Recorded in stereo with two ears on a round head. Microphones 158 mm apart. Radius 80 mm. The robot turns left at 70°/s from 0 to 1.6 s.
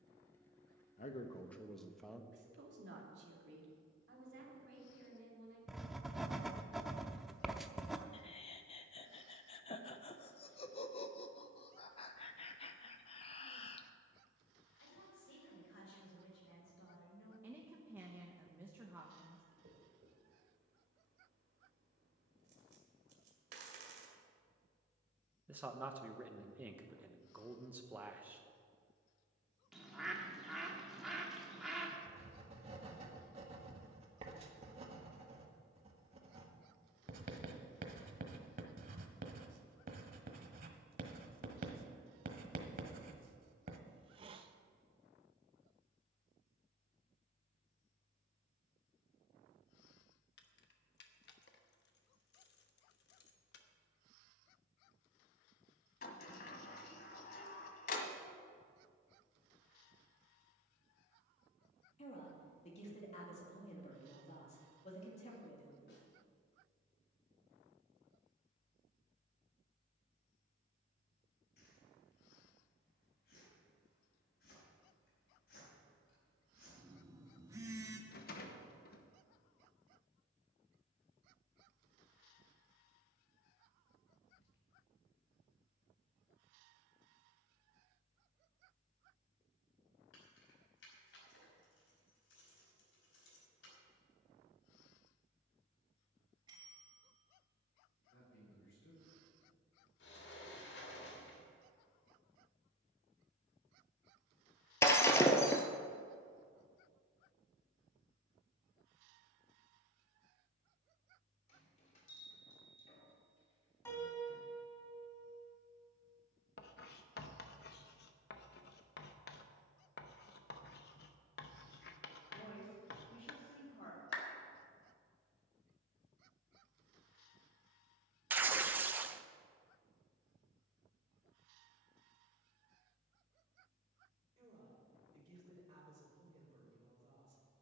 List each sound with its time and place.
1.0 s a man speaking: 45° left, 1.0 m; by 2.2 s straight ahead, 1.0 m
2.3 s a woman speaking: 65° right (ahead or behind), 3 m
4.1 s a woman speaking: 65° right (ahead or behind), 4 m
5.7 s writing: centre (ahead or behind), 0.6 m
8.1 s laughter: 35° left (ahead or behind), 0.8 m
14.8 s a woman speaking: 75° left (ahead or behind), 5 m
17.4 s a woman speaking: 10° right (ahead or behind), 1.0 m
19.6 s a dropped coin: 60° right (ahead or behind), 2 m
25.5 s a man speaking: 10° right (ahead or behind), 1.0 m
29.7 s a bird: 5° right (ahead or behind), 1.5 m
32.1 s writing: 35° right (ahead or behind), 1.6 m
37.1 s writing: 50° right (ahead or behind), 1.3 m
43.9 s a hiss: 30° right (ahead or behind), 0.7 m
50.4 s keys jangling: 65° left (ahead or behind), 1.1 m
56.0 s a sliding door: 55° left (ahead or behind), 1.5 m
62.0 s a woman speaking: 40° left (ahead or behind), 2.5 m
65.9 s a snare drum: 60° left (ahead or behind), 3.5 m
71.6 s a whoosh: 60° left (ahead or behind), 4.5 m
76.8 s a phone buzzing: 20° right (ahead or behind), 1.4 m
78.1 s a rattle: 55° left (ahead or behind), 1.1 m
84.3 s whispering: 75° left (ahead or behind), 1.4 m
90.1 s keys jangling: 75° left (ahead or behind), 5 m
96.5 s a bell: 25° right (ahead or behind), 2 m
98.1 s a man speaking: 75° left (ahead or behind), 5.5 m
100.0 s a sliding door: 65° left (ahead or behind), 2 m
104.8 s breaking glass: 15° left (ahead or behind), 1.1 m
111.5 s a bell: 45° left (ahead or behind), 3 m
113.8 s a piano: 15° left (ahead or behind), 3 m
116.6 s writing: 60° left (ahead or behind), 0.8 m
122.3 s a woman speaking: 45° left (ahead or behind), 2.5 m
124.1 s a clap: 70° left (ahead or behind), 1.5 m
128.3 s tearing paper: 10° right (ahead or behind), 0.5 m
134.4 s a woman speaking: 25° right (ahead or behind), 5 m